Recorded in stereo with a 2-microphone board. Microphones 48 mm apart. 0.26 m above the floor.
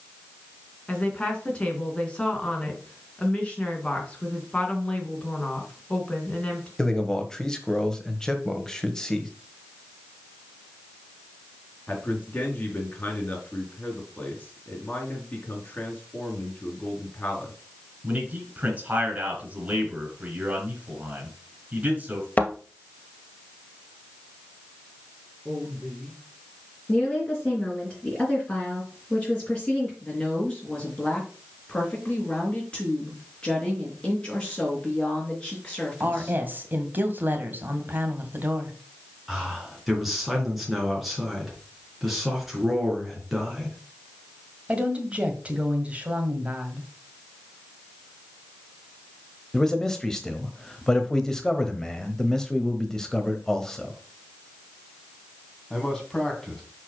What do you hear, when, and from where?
0.9 s a woman speaking: 25° left (ahead or behind), 2.5 m
6.8 s a man speaking: 15° left (ahead or behind), 1.3 m
11.9 s a man speaking: 35° left (ahead or behind), 3 m
18.0 s a man speaking: 30° right (ahead or behind), 3.5 m
22.4 s a thud: 30° left (ahead or behind), 1.7 m
25.4 s a man speaking: 20° left (ahead or behind), 3.5 m
26.9 s a woman speaking: 20° left (ahead or behind), 4 m
30.0 s a woman speaking: 25° left (ahead or behind), 4 m
36.0 s a woman speaking: 45° right (ahead or behind), 1.7 m
39.3 s a man speaking: centre (ahead or behind), 3.5 m
44.7 s a woman speaking: 25° right (ahead or behind), 1.7 m
49.5 s a man speaking: 15° left (ahead or behind), 0.9 m
55.7 s a man speaking: 15° left (ahead or behind), 2.5 m